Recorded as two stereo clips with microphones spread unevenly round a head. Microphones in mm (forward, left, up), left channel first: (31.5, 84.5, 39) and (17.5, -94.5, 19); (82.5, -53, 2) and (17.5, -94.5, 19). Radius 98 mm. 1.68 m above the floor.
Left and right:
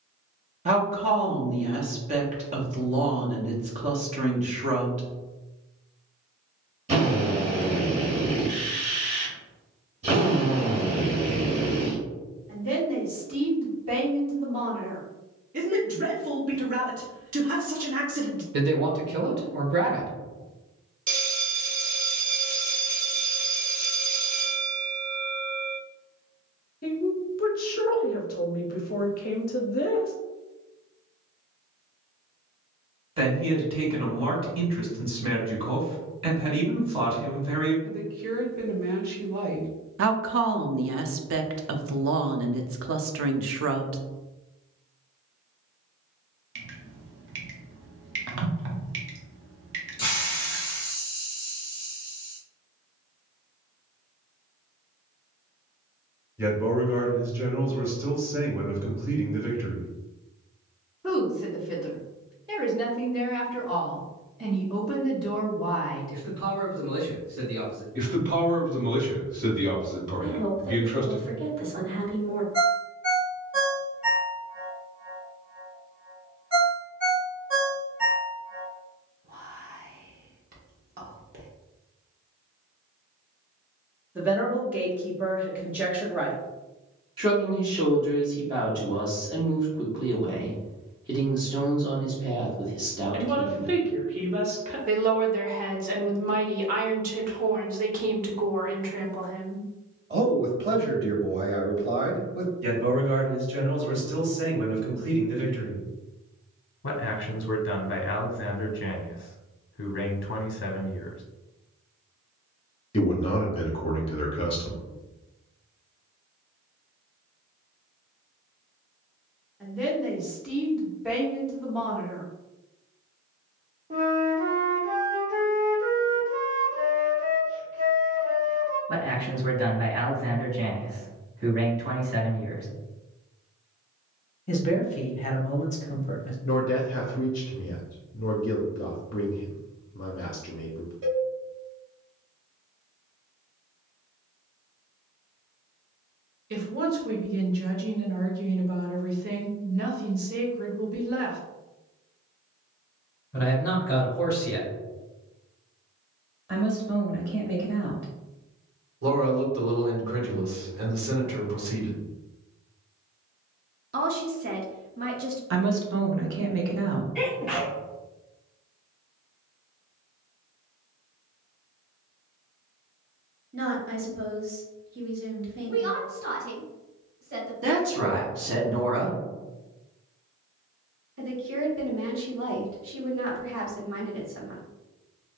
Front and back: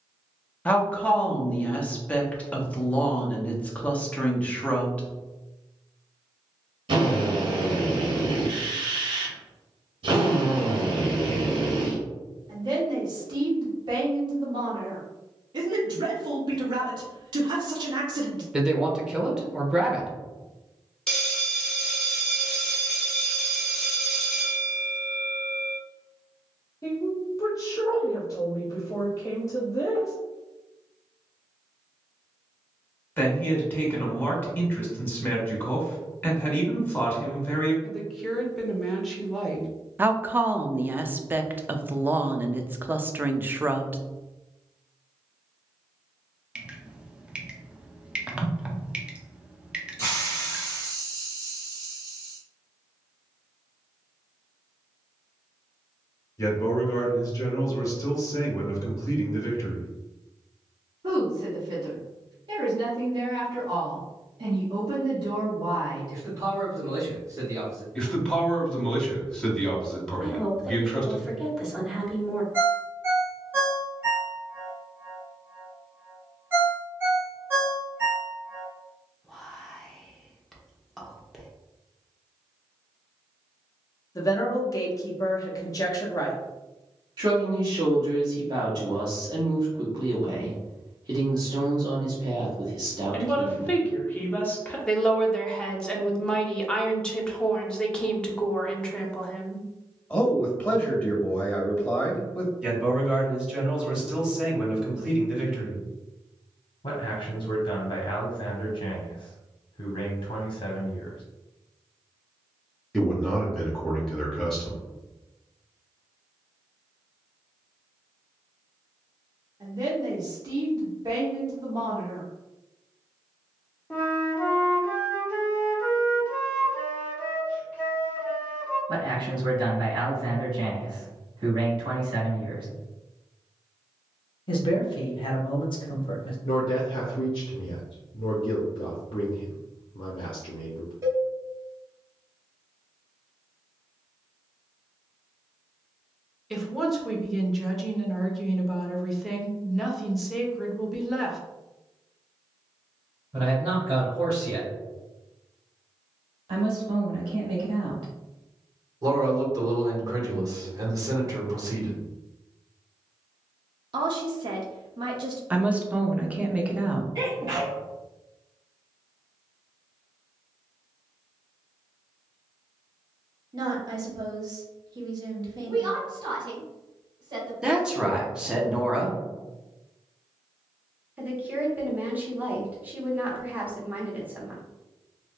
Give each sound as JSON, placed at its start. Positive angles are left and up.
{"t": 0.7, "sound": "a woman speaking", "azimuth_deg": -45, "distance_m": 0.9}
{"t": 6.9, "sound": "a drill", "azimuth_deg": -155, "distance_m": 1.2}
{"t": 12.5, "sound": "a woman speaking", "azimuth_deg": -155, "distance_m": 1.3}
{"t": 15.5, "sound": "a man speaking", "azimuth_deg": -145, "distance_m": 1.0}
{"t": 18.5, "sound": "a man speaking", "azimuth_deg": -65, "distance_m": 1.0}
{"t": 21.1, "sound": "a bell", "azimuth_deg": -50, "distance_m": 1.0}
{"t": 26.8, "sound": "a woman speaking", "azimuth_deg": 100, "distance_m": 0.6}
{"t": 33.2, "sound": "a man speaking", "azimuth_deg": -35, "distance_m": 1.6}
{"t": 37.8, "sound": "a woman speaking", "azimuth_deg": -55, "distance_m": 0.9}
{"t": 40.0, "sound": "a woman speaking", "azimuth_deg": -85, "distance_m": 0.5}
{"t": 46.5, "sound": "dripping", "azimuth_deg": -75, "distance_m": 0.7}
{"t": 50.0, "sound": "a hiss", "azimuth_deg": 95, "distance_m": 1.0}
{"t": 56.4, "sound": "a man speaking", "azimuth_deg": -15, "distance_m": 1.3}
{"t": 61.0, "sound": "a woman speaking", "azimuth_deg": -165, "distance_m": 0.9}
{"t": 66.1, "sound": "a man speaking", "azimuth_deg": -105, "distance_m": 1.3}
{"t": 68.0, "sound": "a man speaking", "azimuth_deg": -50, "distance_m": 1.8}
{"t": 70.2, "sound": "a woman speaking", "azimuth_deg": -60, "distance_m": 1.6}
{"t": 72.5, "sound": "a ringtone", "azimuth_deg": -175, "distance_m": 1.2}
{"t": 79.2, "sound": "whispering", "azimuth_deg": -55, "distance_m": 1.0}
{"t": 84.2, "sound": "a woman speaking", "azimuth_deg": -10, "distance_m": 0.9}
{"t": 87.2, "sound": "a woman speaking", "azimuth_deg": -165, "distance_m": 1.1}
{"t": 93.1, "sound": "a woman speaking", "azimuth_deg": -40, "distance_m": 1.3}
{"t": 94.9, "sound": "a woman speaking", "azimuth_deg": -50, "distance_m": 1.0}
{"t": 100.1, "sound": "a man speaking", "azimuth_deg": -35, "distance_m": 1.5}
{"t": 102.6, "sound": "a man speaking", "azimuth_deg": -70, "distance_m": 1.9}
{"t": 106.8, "sound": "a man speaking", "azimuth_deg": 60, "distance_m": 0.6}
{"t": 112.9, "sound": "a man speaking", "azimuth_deg": 130, "distance_m": 0.6}
{"t": 119.6, "sound": "a woman speaking", "azimuth_deg": 175, "distance_m": 0.9}
{"t": 123.9, "sound": "a flute", "azimuth_deg": -40, "distance_m": 1.3}
{"t": 128.9, "sound": "a man speaking", "azimuth_deg": -150, "distance_m": 1.8}
{"t": 134.5, "sound": "a man speaking", "azimuth_deg": 30, "distance_m": 0.7}
{"t": 136.4, "sound": "a man speaking", "azimuth_deg": 50, "distance_m": 0.5}
{"t": 141.0, "sound": "a cowbell", "azimuth_deg": -115, "distance_m": 1.3}
{"t": 146.5, "sound": "a woman speaking", "azimuth_deg": -60, "distance_m": 1.1}
{"t": 153.3, "sound": "a man speaking", "azimuth_deg": 160, "distance_m": 1.2}
{"t": 156.5, "sound": "a woman speaking", "azimuth_deg": -175, "distance_m": 1.4}
{"t": 159.0, "sound": "a man speaking", "azimuth_deg": -115, "distance_m": 1.6}
{"t": 163.9, "sound": "a woman speaking", "azimuth_deg": -145, "distance_m": 0.7}
{"t": 165.5, "sound": "a woman speaking", "azimuth_deg": -75, "distance_m": 0.8}
{"t": 167.2, "sound": "a sneeze", "azimuth_deg": 175, "distance_m": 1.3}
{"t": 173.5, "sound": "a woman speaking", "azimuth_deg": -140, "distance_m": 1.0}
{"t": 175.7, "sound": "a woman speaking", "azimuth_deg": -135, "distance_m": 1.9}
{"t": 177.6, "sound": "a woman speaking", "azimuth_deg": -75, "distance_m": 1.0}
{"t": 181.2, "sound": "a woman speaking", "azimuth_deg": -80, "distance_m": 1.4}